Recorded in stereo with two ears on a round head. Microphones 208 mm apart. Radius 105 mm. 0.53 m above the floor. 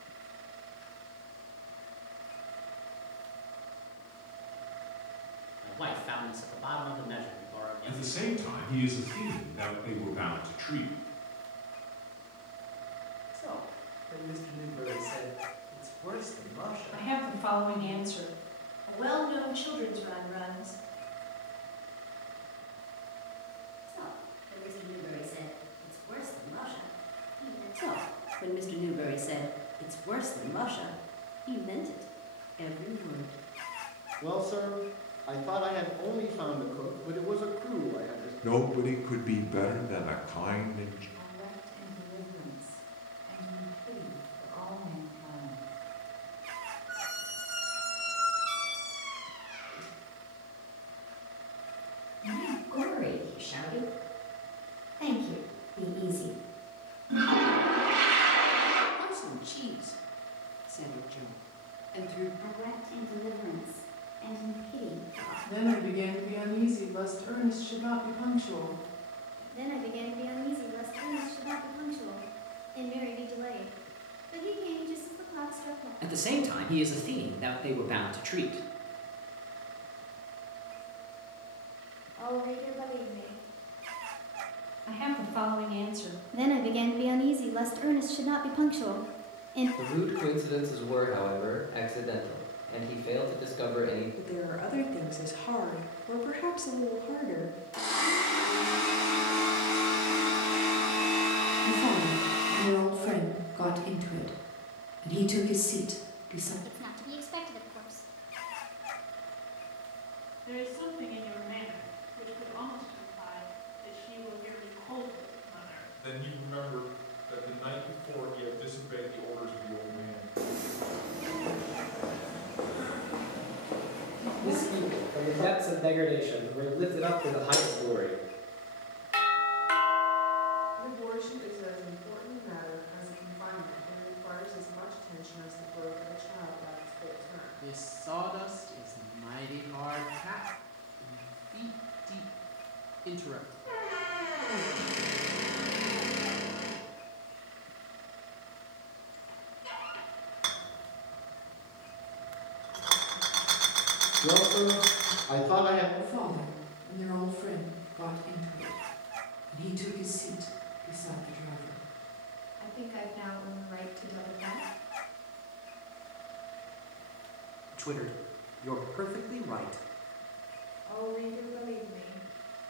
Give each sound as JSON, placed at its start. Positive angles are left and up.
{"t": 5.6, "sound": "a man speaking", "side_deg": 50, "distance_m": 1.6}
{"t": 7.8, "sound": "a man speaking", "side_deg": 35, "distance_m": 2.5}
{"t": 13.3, "sound": "a woman speaking", "side_deg": 15, "distance_m": 2.0}
{"t": 16.9, "sound": "a woman speaking", "side_deg": 35, "distance_m": 3.0}
{"t": 18.9, "sound": "a woman speaking", "side_deg": 70, "distance_m": 3.0}
{"t": 23.9, "sound": "a woman speaking", "side_deg": -50, "distance_m": 1.9}
{"t": 27.8, "sound": "a woman speaking", "side_deg": 30, "distance_m": 0.9}
{"t": 34.2, "sound": "a man speaking", "side_deg": 0, "distance_m": 1.1}
{"t": 38.4, "sound": "a man speaking", "side_deg": 35, "distance_m": 0.8}
{"t": 41.2, "sound": "a woman speaking", "side_deg": -20, "distance_m": 2.0}
{"t": 46.9, "sound": "a squeak", "side_deg": 0, "distance_m": 2.5}
{"t": 52.2, "sound": "a woman speaking", "side_deg": 25, "distance_m": 3.0}
{"t": 55.0, "sound": "a woman speaking", "side_deg": 25, "distance_m": 2.5}
{"t": 57.1, "sound": "a toilet flushing", "side_deg": -75, "distance_m": 1.4}
{"t": 59.0, "sound": "a woman speaking", "side_deg": 45, "distance_m": 1.1}
{"t": 62.4, "sound": "a woman speaking", "side_deg": 45, "distance_m": 1.1}
{"t": 65.5, "sound": "a woman speaking", "side_deg": 20, "distance_m": 1.8}
{"t": 69.5, "sound": "a woman speaking", "side_deg": -35, "distance_m": 1.4}
{"t": 76.0, "sound": "a man speaking", "side_deg": -35, "distance_m": 0.9}
{"t": 82.2, "sound": "a woman speaking", "side_deg": 15, "distance_m": 2.0}
{"t": 84.9, "sound": "a woman speaking", "side_deg": -35, "distance_m": 1.7}
{"t": 86.3, "sound": "a woman speaking", "side_deg": -25, "distance_m": 0.7}
{"t": 89.8, "sound": "a man speaking", "side_deg": 20, "distance_m": 1.1}
{"t": 94.2, "sound": "a woman speaking", "side_deg": 35, "distance_m": 1.1}
{"t": 97.7, "sound": "a blender", "side_deg": 15, "distance_m": 3.5}
{"t": 101.7, "sound": "a woman speaking", "side_deg": 25, "distance_m": 1.1}
{"t": 106.6, "sound": "a woman speaking", "side_deg": -15, "distance_m": 0.9}
{"t": 110.5, "sound": "a woman speaking", "side_deg": 15, "distance_m": 3.5}
{"t": 116.0, "sound": "a man speaking", "side_deg": 60, "distance_m": 3.0}
{"t": 120.4, "sound": "footsteps", "side_deg": -40, "distance_m": 1.1}
{"t": 124.4, "sound": "a man speaking", "side_deg": -15, "distance_m": 1.0}
{"t": 127.5, "sound": "breaking glass", "side_deg": 75, "distance_m": 1.7}
{"t": 129.1, "sound": "a doorbell", "side_deg": -10, "distance_m": 1.4}
{"t": 130.8, "sound": "a woman speaking", "side_deg": 25, "distance_m": 2.5}
{"t": 137.6, "sound": "a woman speaking", "side_deg": -10, "distance_m": 0.7}
{"t": 143.7, "sound": "a squeak", "side_deg": 25, "distance_m": 1.3}
{"t": 150.4, "sound": "a rattle", "side_deg": -85, "distance_m": 0.6}
{"t": 154.2, "sound": "a man speaking", "side_deg": 40, "distance_m": 1.6}
{"t": 155.9, "sound": "a woman speaking", "side_deg": 40, "distance_m": 1.4}
{"t": 162.6, "sound": "a woman speaking", "side_deg": 60, "distance_m": 1.9}
{"t": 167.7, "sound": "a man speaking", "side_deg": 10, "distance_m": 1.0}
{"t": 170.9, "sound": "a woman speaking", "side_deg": 45, "distance_m": 1.6}